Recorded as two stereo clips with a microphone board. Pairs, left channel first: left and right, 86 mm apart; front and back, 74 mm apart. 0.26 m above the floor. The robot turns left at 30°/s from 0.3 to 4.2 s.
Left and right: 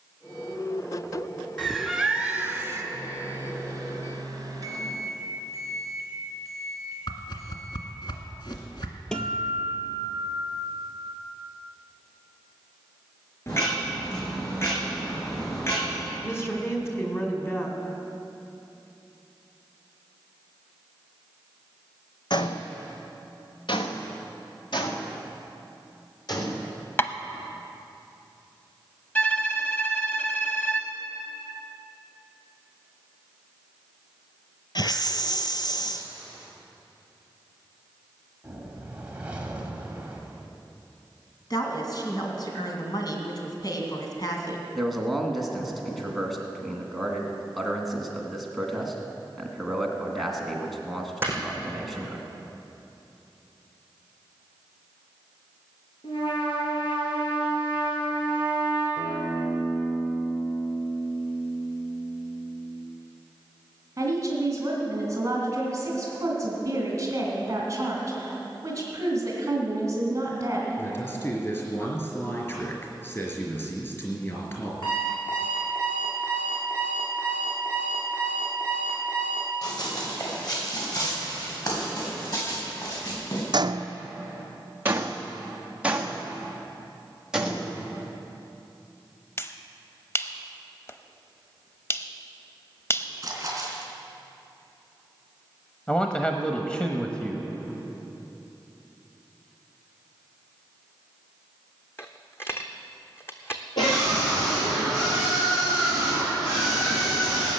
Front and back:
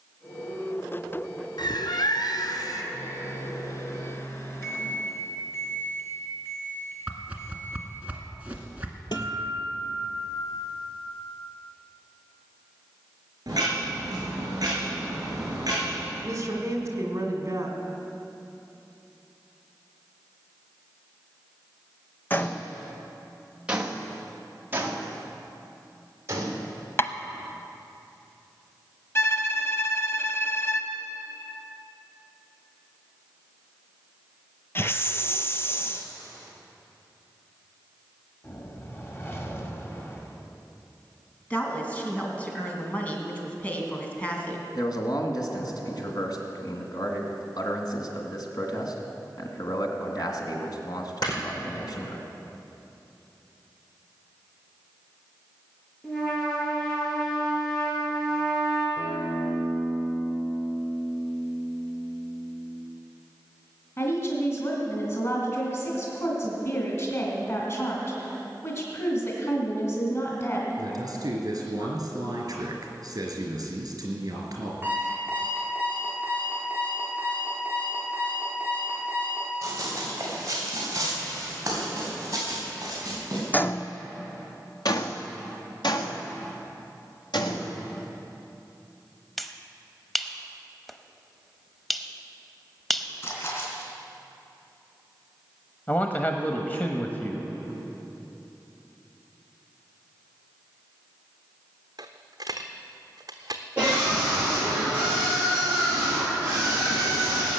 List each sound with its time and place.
1.6 s a bird: 10° left, 1.3 m; by 2.8 s 30° right, 1.3 m
2.9 s a microwave: 10° right, 2.5 m; by 8.0 s 45° right, 2.5 m
7.1 s a whoosh: 110° left, 1.9 m
9.1 s a guitar: 10° left, 1.4 m
13.5 s ticking: 145° left, 5.5 m
16.1 s a woman speaking: 145° left, 1.9 m
22.3 s footsteps: 60° left, 0.9 m; by 26.6 s 130° left, 3.5 m
27.0 s tapping: 40° left, 0.7 m
29.1 s a violin: 30° left, 1.0 m
34.8 s a hiss: 55° left, 1.0 m
38.4 s a whoosh: 30° right, 1.7 m
41.5 s a woman speaking: 65° left, 2.5 m
44.8 s a man speaking: straight ahead, 2 m
51.2 s snoring: 25° right, 4.5 m
56.0 s a trumpet: 85° left, 5.5 m
59.0 s a guitar: 30° right, 4 m
64.0 s a woman speaking: 45° right, 2.5 m
70.8 s a man speaking: 150° left, 3.5 m
74.8 s an alarm clock: 115° left, 6 m
79.6 s running footsteps: 130° left, 5.5 m; by 83.4 s 135° left, 9 m
83.5 s footsteps: 65° right, 0.7 m; by 87.7 s 5° right, 3 m
89.4 s a finger snap: 90° left, 0.7 m
93.2 s a splash: 45° right, 3.5 m
95.9 s a man speaking: 30° left, 1.0 m
102.0 s a dropped coin: 150° left, 1.0 m
103.8 s a scream: 115° left, 6 m